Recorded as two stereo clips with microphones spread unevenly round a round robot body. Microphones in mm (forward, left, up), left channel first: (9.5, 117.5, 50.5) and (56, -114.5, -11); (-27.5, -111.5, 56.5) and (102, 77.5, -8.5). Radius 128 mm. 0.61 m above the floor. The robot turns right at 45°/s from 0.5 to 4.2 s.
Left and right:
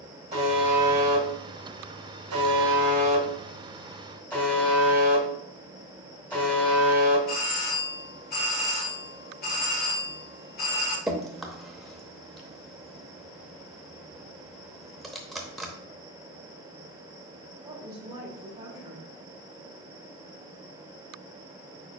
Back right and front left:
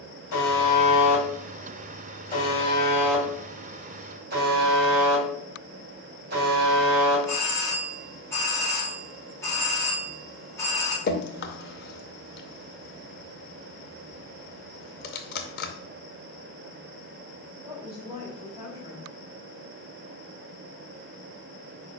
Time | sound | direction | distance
0.3 | a buzzer | 150° right | 3 m
7.3 | a doorbell | 140° left | 2.0 m
11.1 | dripping | 170° right | 0.6 m
17.6 | a woman speaking | 15° right | 3.5 m